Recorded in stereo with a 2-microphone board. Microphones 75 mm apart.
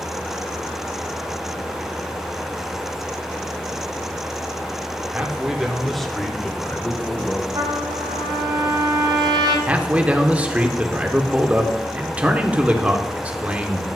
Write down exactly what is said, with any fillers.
Halfway down the street, the driver pulled up. Halfway down the street, the driver pulled up and, turning to Lecoq, exclaimed,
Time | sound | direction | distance
5.1 | a man speaking | 15° right (ahead or behind) | 0.7 m
7.5 | a trumpet | 70° right (ahead or behind) | 1.1 m
9.7 | a man speaking | 15° right (ahead or behind) | 0.7 m